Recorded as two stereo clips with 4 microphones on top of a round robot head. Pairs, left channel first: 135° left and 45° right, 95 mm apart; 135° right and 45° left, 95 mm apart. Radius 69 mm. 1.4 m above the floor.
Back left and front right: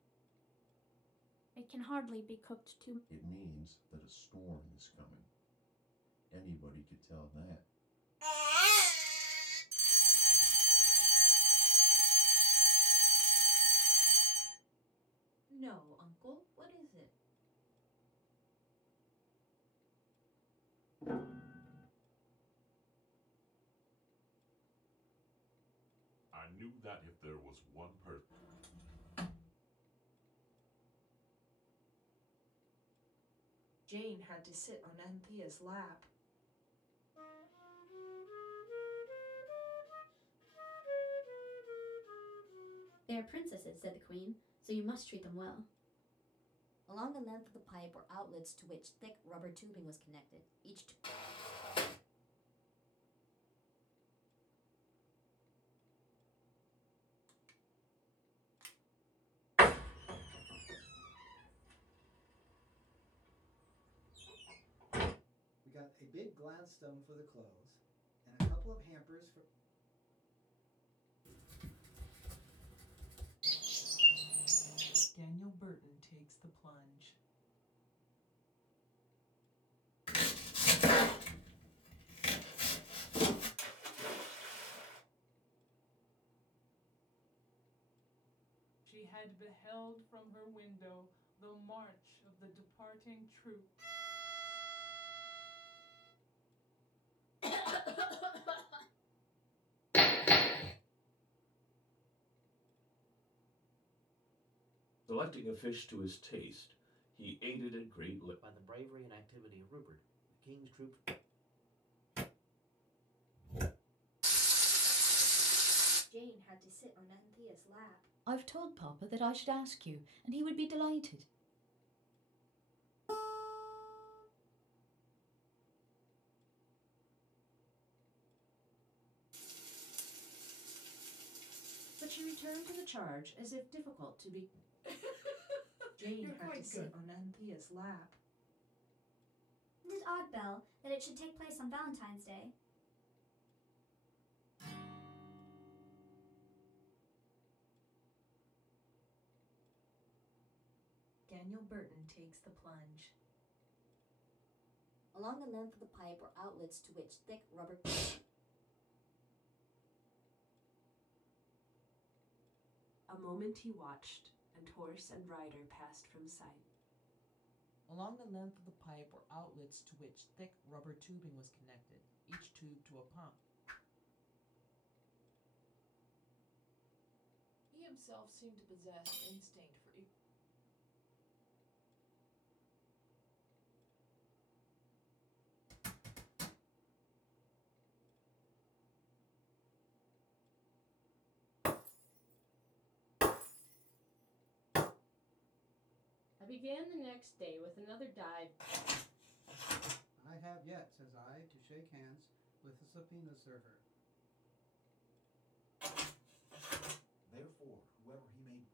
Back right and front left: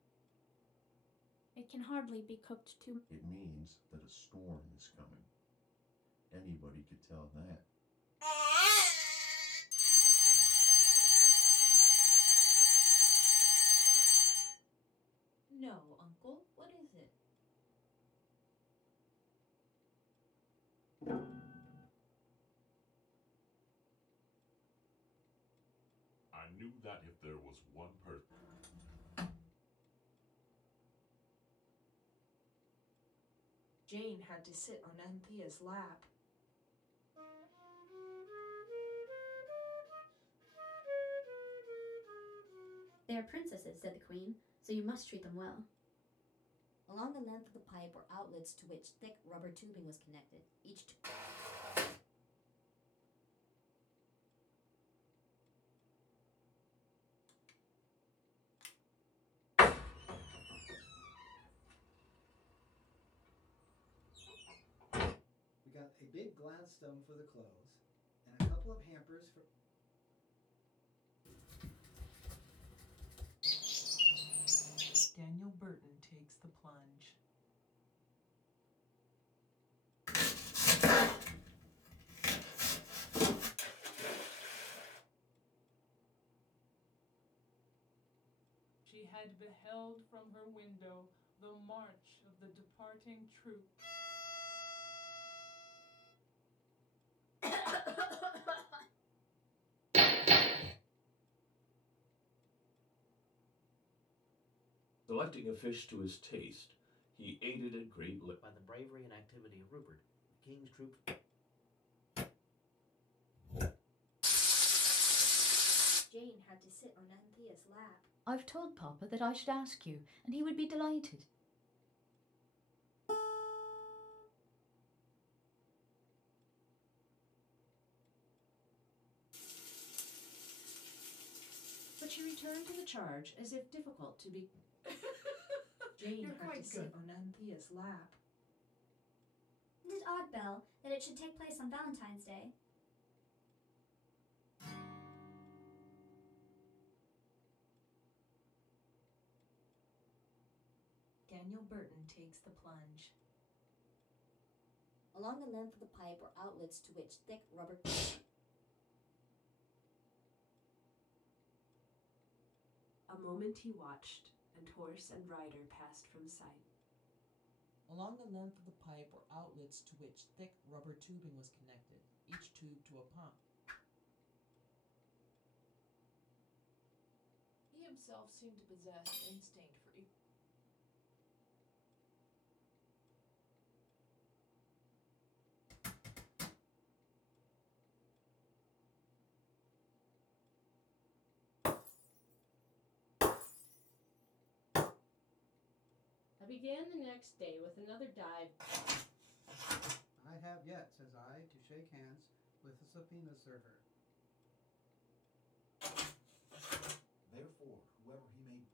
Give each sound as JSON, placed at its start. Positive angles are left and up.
{"t": 1.6, "sound": "a woman speaking", "azimuth_deg": -120, "distance_m": 0.7}
{"t": 3.1, "sound": "a man speaking", "azimuth_deg": 160, "distance_m": 1.0}
{"t": 8.2, "sound": "a baby crying", "azimuth_deg": -75, "distance_m": 1.9}
{"t": 9.7, "sound": "a fire alarm", "azimuth_deg": -100, "distance_m": 1.7}
{"t": 15.5, "sound": "a woman speaking", "azimuth_deg": -110, "distance_m": 1.9}
{"t": 21.0, "sound": "a piano", "azimuth_deg": -150, "distance_m": 0.7}
{"t": 26.3, "sound": "a man speaking", "azimuth_deg": -100, "distance_m": 2.0}
{"t": 28.3, "sound": "a sliding door", "azimuth_deg": 180, "distance_m": 0.8}
{"t": 33.9, "sound": "a woman speaking", "azimuth_deg": -100, "distance_m": 1.7}
{"t": 37.2, "sound": "a flute", "azimuth_deg": 95, "distance_m": 0.7}
{"t": 43.1, "sound": "a woman speaking", "azimuth_deg": 170, "distance_m": 1.0}
{"t": 46.9, "sound": "a woman speaking", "azimuth_deg": -140, "distance_m": 0.8}
{"t": 51.0, "sound": "a sliding door", "azimuth_deg": 115, "distance_m": 0.7}
{"t": 57.3, "sound": "crushing", "azimuth_deg": -115, "distance_m": 0.7}
{"t": 59.6, "sound": "a door slam", "azimuth_deg": -115, "distance_m": 2.0}
{"t": 65.7, "sound": "a man speaking", "azimuth_deg": -105, "distance_m": 0.9}
{"t": 68.4, "sound": "a thud", "azimuth_deg": -140, "distance_m": 1.8}
{"t": 71.2, "sound": "writing", "azimuth_deg": -90, "distance_m": 1.4}
{"t": 73.4, "sound": "a bird", "azimuth_deg": -90, "distance_m": 1.5}
{"t": 75.1, "sound": "a woman speaking", "azimuth_deg": 145, "distance_m": 1.2}
{"t": 80.1, "sound": "chopping", "azimuth_deg": 165, "distance_m": 1.0}
{"t": 83.6, "sound": "a splash", "azimuth_deg": -120, "distance_m": 2.0}
{"t": 88.9, "sound": "a woman speaking", "azimuth_deg": -170, "distance_m": 1.1}
{"t": 93.8, "sound": "a violin", "azimuth_deg": -85, "distance_m": 2.0}
{"t": 97.4, "sound": "a cough", "azimuth_deg": 160, "distance_m": 0.8}
{"t": 99.9, "sound": "hammering", "azimuth_deg": 60, "distance_m": 0.6}
{"t": 105.1, "sound": "a man speaking", "azimuth_deg": -170, "distance_m": 1.0}
{"t": 108.4, "sound": "a man speaking", "azimuth_deg": -90, "distance_m": 1.1}
{"t": 111.1, "sound": "a clap", "azimuth_deg": -110, "distance_m": 2.0}
{"t": 114.2, "sound": "frying", "azimuth_deg": -95, "distance_m": 0.9}
{"t": 116.1, "sound": "a woman speaking", "azimuth_deg": -100, "distance_m": 1.1}
{"t": 118.3, "sound": "a woman speaking", "azimuth_deg": -35, "distance_m": 0.5}
{"t": 123.1, "sound": "a guitar", "azimuth_deg": -115, "distance_m": 0.9}
{"t": 129.3, "sound": "frying", "azimuth_deg": -90, "distance_m": 1.1}
{"t": 132.0, "sound": "a woman speaking", "azimuth_deg": -110, "distance_m": 1.1}
{"t": 134.5, "sound": "a giggle", "azimuth_deg": 120, "distance_m": 1.2}
{"t": 136.0, "sound": "a woman speaking", "azimuth_deg": -105, "distance_m": 1.1}
{"t": 139.8, "sound": "a woman speaking", "azimuth_deg": -100, "distance_m": 1.7}
{"t": 144.6, "sound": "a guitar", "azimuth_deg": -90, "distance_m": 2.0}
{"t": 151.3, "sound": "a woman speaking", "azimuth_deg": -115, "distance_m": 2.0}
{"t": 155.1, "sound": "a woman speaking", "azimuth_deg": -115, "distance_m": 1.7}
{"t": 157.8, "sound": "breathing", "azimuth_deg": -115, "distance_m": 2.0}
{"t": 163.1, "sound": "a woman speaking", "azimuth_deg": -120, "distance_m": 2.0}
{"t": 167.9, "sound": "a woman speaking", "azimuth_deg": 60, "distance_m": 0.9}
{"t": 172.3, "sound": "a whoosh", "azimuth_deg": -105, "distance_m": 1.5}
{"t": 177.7, "sound": "a woman speaking", "azimuth_deg": -85, "distance_m": 1.8}
{"t": 179.1, "sound": "cutlery clinking", "azimuth_deg": -65, "distance_m": 0.8}
{"t": 185.7, "sound": "a zipper", "azimuth_deg": -90, "distance_m": 1.9}
{"t": 191.7, "sound": "breaking glass", "azimuth_deg": -125, "distance_m": 2.5}
{"t": 196.4, "sound": "a woman speaking", "azimuth_deg": -120, "distance_m": 0.9}
{"t": 198.6, "sound": "scissors", "azimuth_deg": 95, "distance_m": 0.8}
{"t": 200.2, "sound": "a man speaking", "azimuth_deg": -75, "distance_m": 1.0}
{"t": 205.8, "sound": "scissors", "azimuth_deg": -125, "distance_m": 1.3}
{"t": 207.2, "sound": "a man speaking", "azimuth_deg": -160, "distance_m": 1.2}